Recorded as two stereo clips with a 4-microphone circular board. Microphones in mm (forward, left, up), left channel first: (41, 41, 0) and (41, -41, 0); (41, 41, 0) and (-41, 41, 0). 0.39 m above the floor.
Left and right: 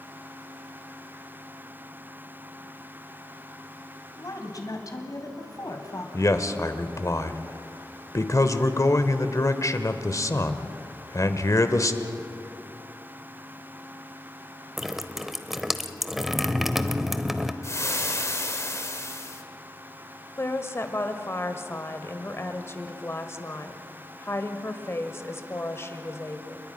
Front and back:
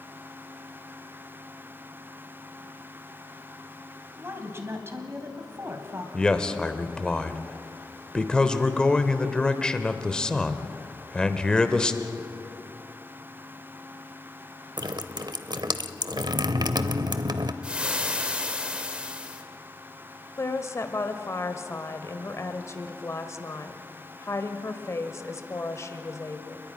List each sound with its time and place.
4.2 s a woman speaking: 125° left, 3 m
6.1 s a man speaking: 75° left, 1.3 m
14.8 s dripping: straight behind, 0.9 m
17.6 s frying: 110° left, 1.6 m
20.4 s a woman speaking: 40° left, 1.6 m